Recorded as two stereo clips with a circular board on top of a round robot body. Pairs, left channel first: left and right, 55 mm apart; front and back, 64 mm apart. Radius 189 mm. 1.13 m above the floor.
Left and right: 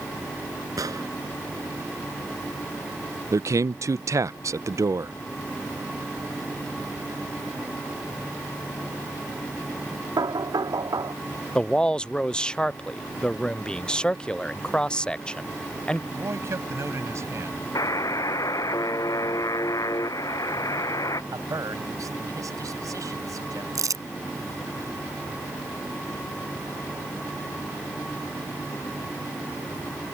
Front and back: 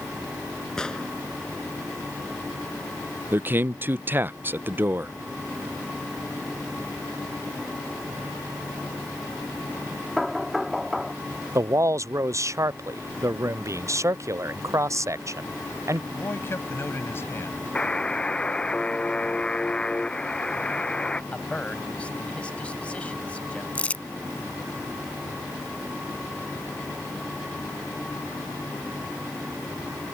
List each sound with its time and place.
0.8 s an explosion: 80° right
3.3 s a man speaking: 120° right
10.2 s knocking: 90° right
11.6 s a man speaking: 160° left
16.1 s a man speaking: 55° right
17.8 s a buzzer: 75° left
21.3 s a man speaking: 70° right
23.8 s crumpling: 70° right